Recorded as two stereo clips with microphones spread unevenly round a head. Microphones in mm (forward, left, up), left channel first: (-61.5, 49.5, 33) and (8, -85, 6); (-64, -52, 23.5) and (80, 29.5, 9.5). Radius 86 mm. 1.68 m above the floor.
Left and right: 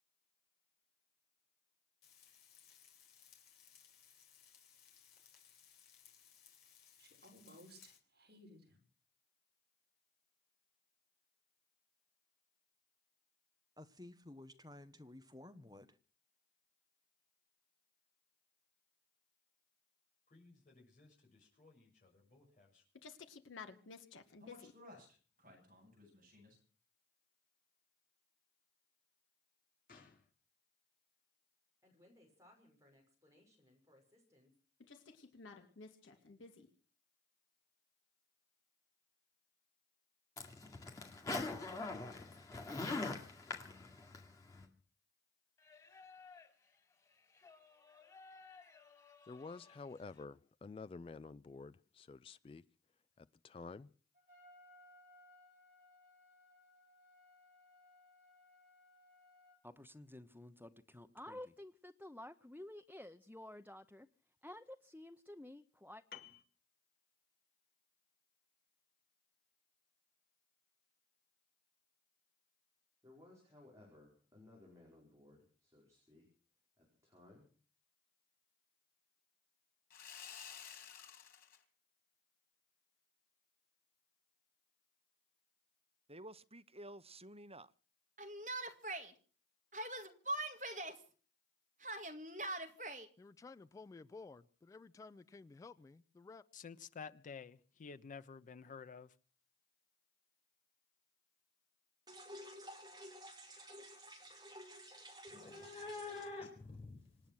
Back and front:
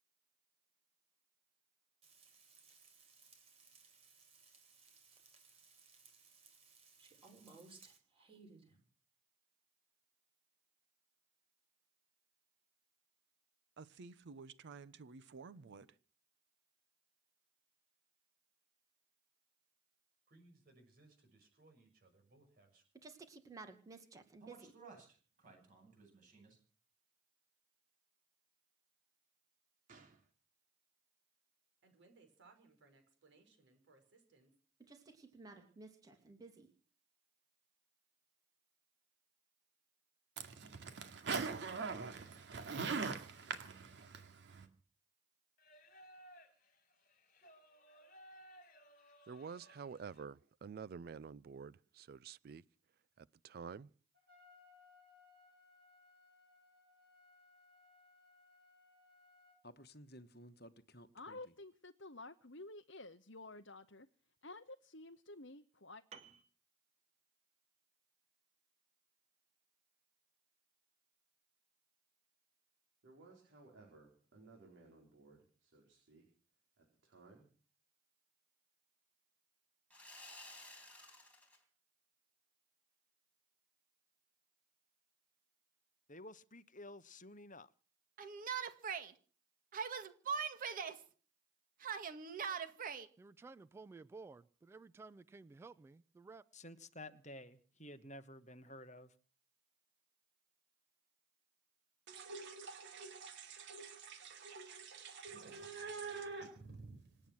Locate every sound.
2.0 s frying: 85° left, 3.5 m
7.0 s a woman speaking: 30° right, 6.5 m
13.8 s a woman speaking: 10° left, 1.2 m
20.3 s a man speaking: 70° left, 6.5 m
22.9 s a woman speaking: 100° left, 2 m
24.4 s a man speaking: 15° right, 10 m
29.9 s a gunshot: 75° left, 3 m
31.8 s a woman speaking: 10° left, 5.5 m
34.8 s a woman speaking: 100° left, 2.5 m
40.4 s a zipper: 50° left, 2 m
45.6 s singing: 175° left, 2.5 m
49.3 s a man speaking: 65° left, 0.5 m
54.1 s a trumpet: 5° right, 10 m
59.6 s a man speaking: 145° right, 1.1 m
61.1 s a woman speaking: 145° right, 0.7 m
66.1 s a piano: 85° left, 1.7 m
73.0 s a man speaking: 10° left, 5 m
79.9 s sawing: 130° left, 3.5 m
86.1 s a man speaking: 115° right, 0.7 m
88.2 s a shout: 10° right, 1.9 m
93.2 s a man speaking: 100° left, 0.6 m
96.5 s a man speaking: 155° left, 1.1 m
102.1 s dripping: 10° left, 2.5 m
105.3 s a cat meowing: 60° left, 4 m